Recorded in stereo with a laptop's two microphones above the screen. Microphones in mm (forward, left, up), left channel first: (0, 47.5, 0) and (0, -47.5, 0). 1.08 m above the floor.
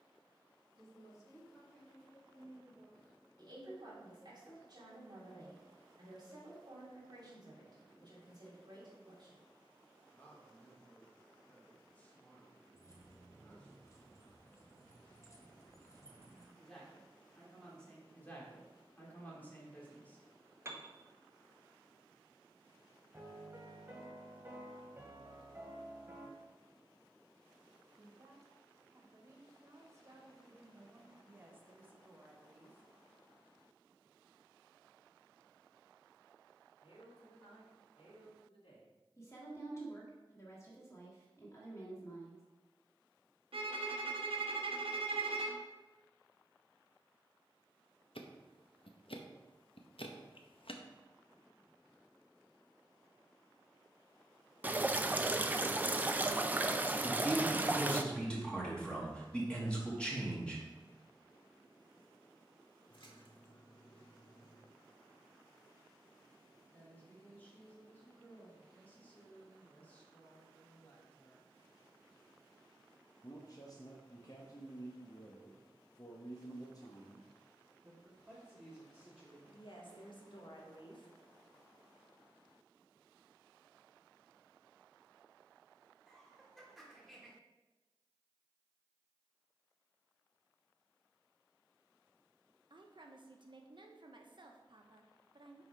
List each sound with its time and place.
0.7 s a woman speaking: 5° right (ahead or behind), 3.5 m; by 3.1 s 30° left (ahead or behind), 2.5 m
3.4 s a woman speaking: 50° right (ahead or behind), 3 m
10.1 s a man speaking: 15° left (ahead or behind), 1.1 m
12.7 s keys jangling: 35° left (ahead or behind), 0.8 m
16.6 s a woman speaking: 10° left (ahead or behind), 3 m
18.1 s a woman speaking: 20° left (ahead or behind), 2.5 m
20.6 s a piano: 30° right (ahead or behind), 0.8 m
23.1 s a piano: 25° right (ahead or behind), 1.4 m
28.0 s a woman speaking: 30° right (ahead or behind), 1.1 m
31.1 s a woman speaking: 20° right (ahead or behind), 1.2 m
36.8 s a man speaking: 80° left, 2.5 m
39.2 s a woman speaking: 30° left (ahead or behind), 1.7 m
43.5 s a violin: 80° right, 0.8 m
48.1 s ticking: 75° left (ahead or behind), 0.7 m
54.6 s dripping: 20° right (ahead or behind), 0.5 m
57.0 s a man speaking: 10° left (ahead or behind), 1.2 m
62.9 s a splash: 60° left (ahead or behind), 1.2 m
66.7 s a woman speaking: 20° left (ahead or behind), 2.5 m
73.2 s a man speaking: 40° left (ahead or behind), 0.9 m
77.8 s a man speaking: 5° right (ahead or behind), 3 m
79.5 s a woman speaking: 60° left (ahead or behind), 1.5 m
86.1 s laughter: 5° left (ahead or behind), 1.4 m
92.7 s a woman speaking: 55° right (ahead or behind), 0.9 m